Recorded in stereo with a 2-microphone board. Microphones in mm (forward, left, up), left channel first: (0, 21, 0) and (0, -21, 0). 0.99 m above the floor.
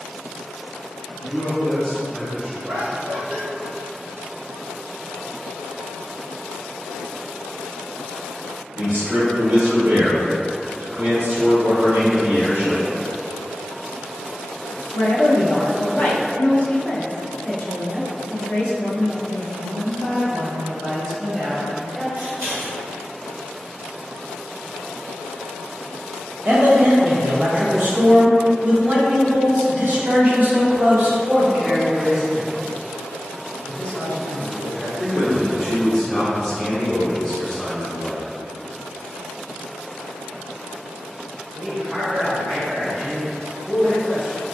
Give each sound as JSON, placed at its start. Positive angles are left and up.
{"t": 1.2, "sound": "a man speaking", "side_deg": 45, "distance_m": 1.6}
{"t": 2.6, "sound": "laughter", "side_deg": -75, "distance_m": 1.5}
{"t": 8.8, "sound": "a man speaking", "side_deg": -55, "distance_m": 1.2}
{"t": 14.9, "sound": "a woman speaking", "side_deg": 40, "distance_m": 0.5}
{"t": 19.6, "sound": "a woman speaking", "side_deg": 0, "distance_m": 0.8}
{"t": 22.2, "sound": "scissors", "side_deg": -60, "distance_m": 0.8}
{"t": 26.4, "sound": "a man speaking", "side_deg": -45, "distance_m": 0.6}
{"t": 31.3, "sound": "a man speaking", "side_deg": -10, "distance_m": 0.9}
{"t": 33.7, "sound": "a man speaking", "side_deg": 35, "distance_m": 0.6}
{"t": 35.0, "sound": "a man speaking", "side_deg": 5, "distance_m": 1.0}
{"t": 41.5, "sound": "a man speaking", "side_deg": -25, "distance_m": 2.0}